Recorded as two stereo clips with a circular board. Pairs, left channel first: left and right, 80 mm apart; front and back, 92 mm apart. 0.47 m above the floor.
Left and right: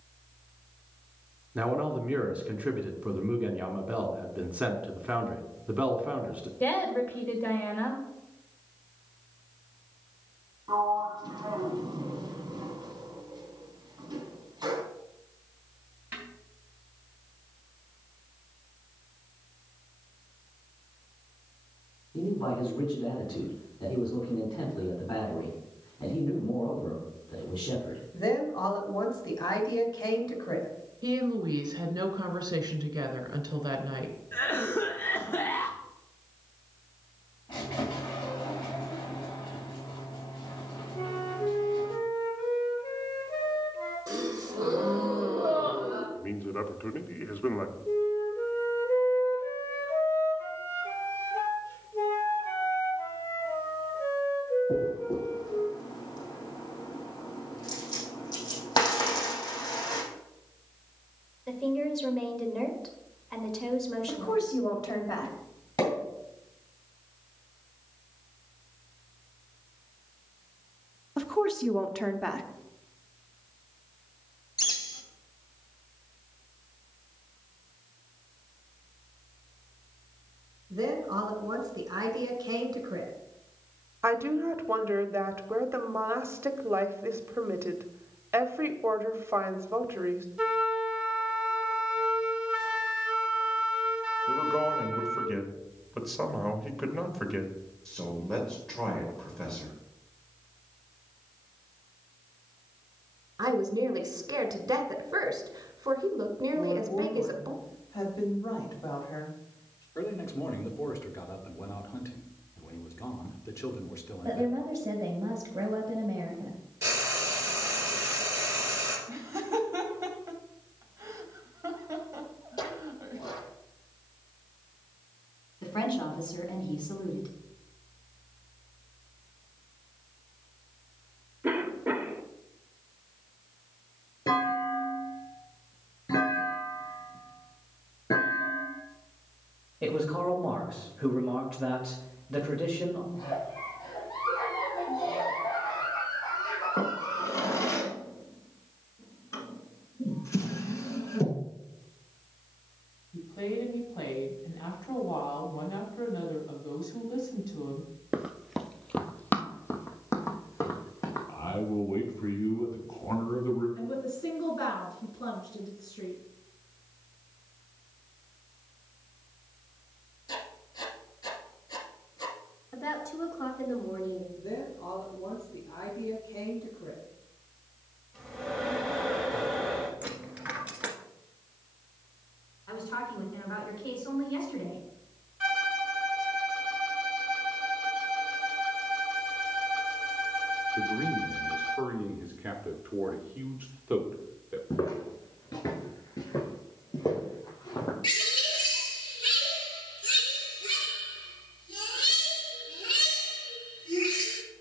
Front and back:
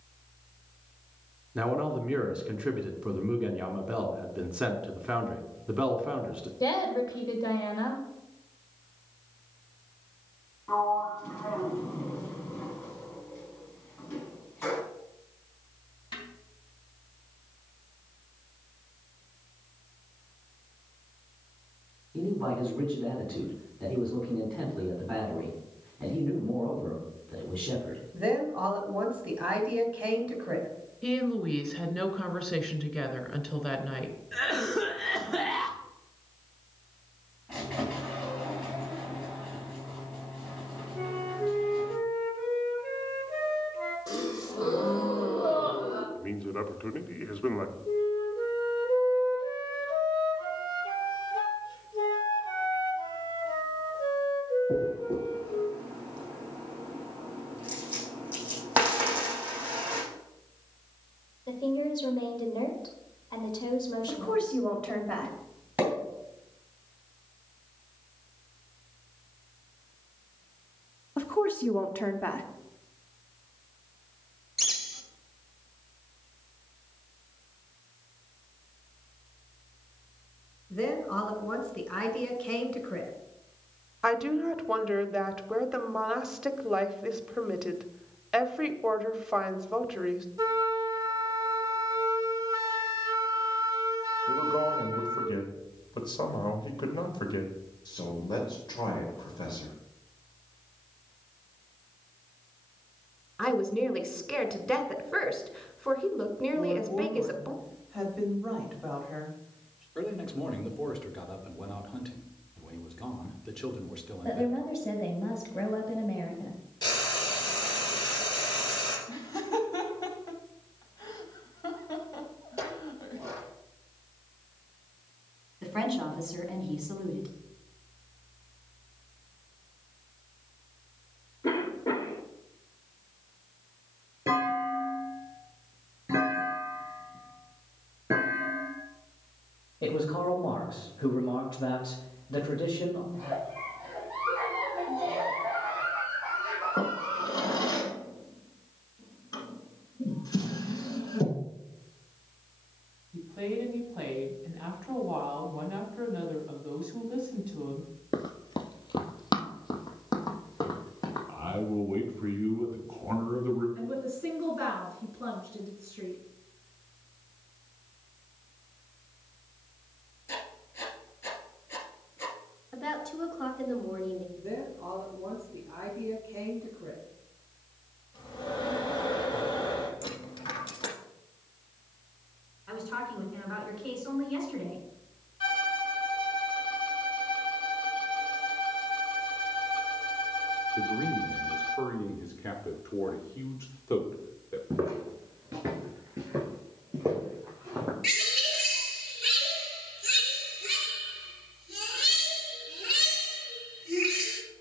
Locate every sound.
1.6 s a man speaking: 125° right, 1.3 m
6.6 s a woman speaking: 30° left, 2 m
10.7 s a sliding door: 65° right, 3 m
16.1 s a snare drum: 25° right, 3 m
22.1 s a man speaking: 90° left, 4.5 m
28.1 s a woman speaking: 105° left, 2.5 m
31.0 s a woman speaking: 80° right, 1.6 m
34.3 s a cough: 90° left, 0.7 m
37.5 s a squeak: 85° left, 4.5 m
41.0 s a flute: 85° left, 4 m
44.1 s a gasp: 45° right, 3.5 m
46.1 s a man speaking: 60° left, 0.8 m
47.9 s a flute: 30° left, 2.5 m
54.7 s a dropped coin: 110° left, 5 m
61.5 s a woman speaking: 5° left, 1.9 m
64.1 s a woman speaking: 75° left, 2.5 m
65.8 s a pop: 110° left, 3 m
71.2 s a woman speaking: 10° left, 0.8 m
74.6 s a bird: 90° left, 1.6 m
80.7 s a woman speaking: 70° right, 2.5 m
84.0 s a woman speaking: 100° right, 0.9 m
90.4 s a flute: 160° right, 0.8 m
94.3 s a man speaking: straight ahead, 1.5 m
97.8 s a man speaking: 5° left, 2 m
103.4 s a woman speaking: 80° right, 1.5 m
106.5 s a woman speaking: 90° left, 1.7 m
110.0 s a man speaking: 80° left, 1.5 m
114.2 s a woman speaking: 45° right, 3.5 m
116.8 s frying: 35° right, 4 m
119.1 s laughter: 40° right, 2 m
122.6 s a clink: 120° left, 5.5 m
125.6 s a woman speaking: 95° left, 3 m
131.4 s a cough: 30° right, 1.3 m
134.3 s a clunk: 125° left, 3.5 m
139.8 s a man speaking: 10° right, 1.8 m
143.1 s a giggle: 110° left, 5 m
146.8 s a drawer: 45° left, 1.9 m
153.1 s a woman speaking: 110° left, 3.5 m
158.1 s running footsteps: 20° right, 0.6 m; by 161.2 s 45° left, 2.0 m
161.3 s a man speaking: 115° left, 3.5 m
163.8 s a woman speaking: 115° left, 5.5 m
170.3 s writing: 60° left, 2 m
172.7 s a woman speaking: 80° left, 1.6 m
174.4 s a woman speaking: 120° left, 5 m
178.1 s breathing: 10° left, 2.5 m
180.0 s a dropped coin: 20° right, 1.8 m
182.7 s a woman speaking: 95° left, 5.5 m
185.4 s a violin: 15° right, 3.5 m
190.8 s a man speaking: 35° right, 1.1 m
194.7 s footsteps: 125° left, 2.5 m; by 197.9 s 120° left, 5 m
198.0 s a bird: 95° left, 5 m